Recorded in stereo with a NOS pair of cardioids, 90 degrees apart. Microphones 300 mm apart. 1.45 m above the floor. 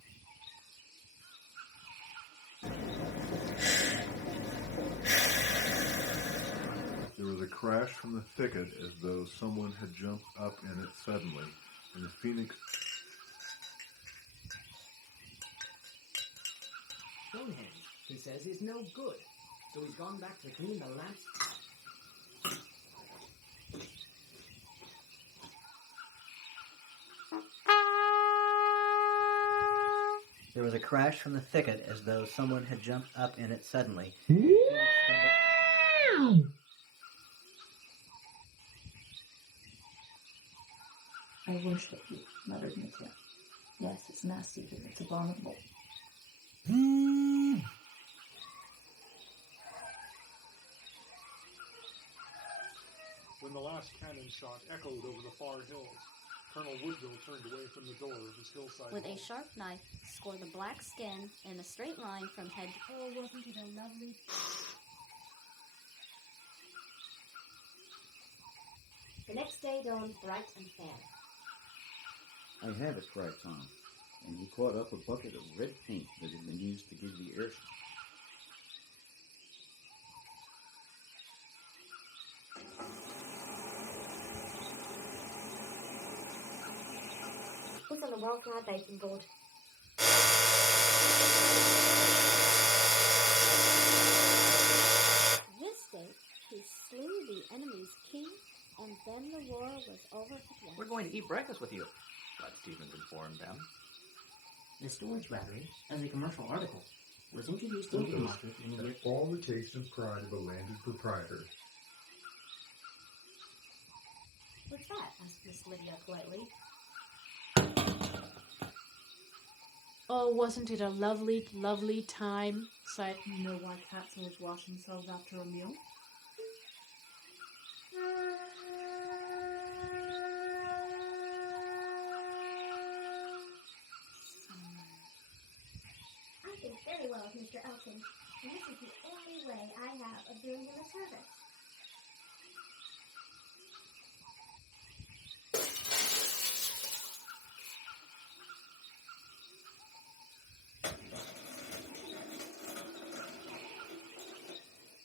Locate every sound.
2.6 s breathing: 40° left, 1.0 m
7.2 s a man speaking: 60° left, 0.9 m
12.7 s a clink: 10° left, 0.9 m
17.3 s a man speaking: 70° left, 0.9 m
21.3 s chewing: 70° left, 1.8 m
27.3 s a trumpet: 65° left, 0.6 m
30.6 s a man speaking: 70° right, 0.7 m
34.3 s a scream: 40° right, 0.6 m
41.5 s a woman speaking: 60° left, 1.8 m
46.6 s a phone buzzing: 35° right, 0.5 m
48.3 s a squeak: 65° left, 2 m
53.4 s a man speaking: 15° left, 1.1 m
58.9 s a woman speaking: straight ahead, 0.8 m
62.9 s a woman speaking: 35° right, 0.9 m
64.3 s breathing: 70° left, 1.0 m
69.3 s a woman speaking: 25° left, 1.3 m
72.6 s a man speaking: 35° left, 0.6 m
82.5 s a hair dryer: 10° left, 1.1 m
87.9 s a woman speaking: 5° left, 1.3 m
90.0 s a drill: straight ahead, 1.3 m
95.5 s a woman speaking: 20° right, 0.6 m
100.8 s a man speaking: 5° left, 1.0 m
104.8 s a man speaking: 65° left, 1.9 m
107.9 s a man speaking: 70° left, 1.8 m
114.7 s a woman speaking: 65° left, 1.4 m
117.6 s a clunk: 20° right, 0.6 m
120.1 s a woman speaking: straight ahead, 0.8 m
123.2 s a woman speaking: 30° left, 1.0 m
126.4 s a cowbell: 20° right, 0.9 m
127.9 s a flute: 40° left, 0.7 m
134.1 s whispering: 50° left, 1.2 m
136.4 s a woman speaking: 55° left, 1.6 m
145.5 s breaking glass: 60° left, 1.7 m
150.8 s keys jangling: 50° left, 1.6 m